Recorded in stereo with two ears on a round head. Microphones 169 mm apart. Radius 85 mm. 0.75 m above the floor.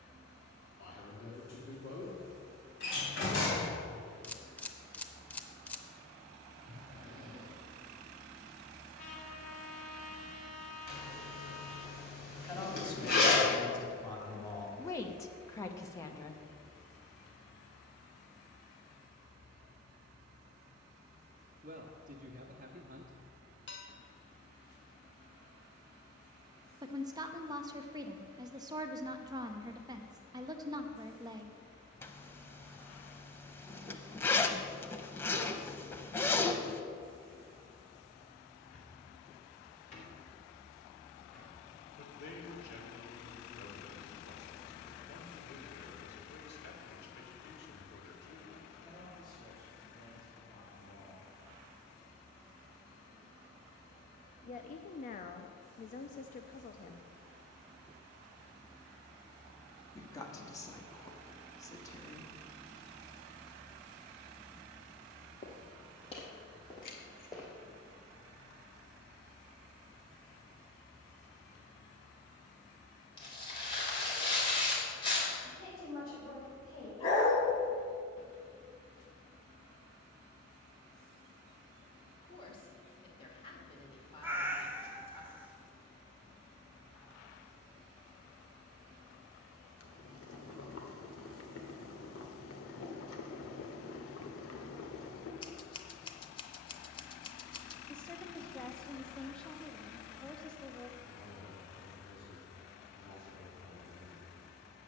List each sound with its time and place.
0.8 s a man speaking: 55° left (ahead or behind), 1.9 m
2.8 s a door slam: 60° left (ahead or behind), 4 m
4.2 s a camera shutter: 10° left (ahead or behind), 0.6 m
6.7 s breathing: 50° left (ahead or behind), 3 m
9.0 s a trumpet: 40° left (ahead or behind), 1.4 m
10.9 s a zipper: 50° left (ahead or behind), 3.5 m
12.4 s a man speaking: 25° left (ahead or behind), 2.5 m
14.8 s a woman speaking: 15° left (ahead or behind), 0.7 m
21.6 s a man speaking: 45° right (ahead or behind), 0.9 m
23.7 s dishes clattering: 65° left (ahead or behind), 1.7 m
26.8 s a woman speaking: 20° right (ahead or behind), 0.6 m
32.0 s a zipper: 10° left (ahead or behind), 0.7 m
38.6 s a cupboard door: 40° left (ahead or behind), 3 m
42.0 s a man speaking: 65° left (ahead or behind), 2 m
48.7 s a man speaking: 25° left (ahead or behind), 1.9 m
54.4 s a woman speaking: 40° left (ahead or behind), 0.5 m
60.0 s a woman speaking: 20° left (ahead or behind), 1.2 m
65.4 s footsteps: 40° left (ahead or behind), 1.7 m; by 67.5 s 15° left (ahead or behind), 2.5 m
66.8 s keys jangling: 50° left (ahead or behind), 1.4 m
73.2 s tearing paper: 25° left (ahead or behind), 2.5 m
75.4 s a woman speaking: 60° left (ahead or behind), 4 m
77.0 s a dog barking: 30° left (ahead or behind), 3.5 m
82.1 s a woman speaking: 25° left (ahead or behind), 1.9 m
84.2 s a cat meowing: 10° right (ahead or behind), 0.6 m
89.8 s boiling: 85° left, 1.3 m
95.4 s scissors: 25° left (ahead or behind), 0.6 m
97.9 s a woman speaking: 5° left (ahead or behind), 0.8 m
101.0 s a man speaking: 65° left (ahead or behind), 3.5 m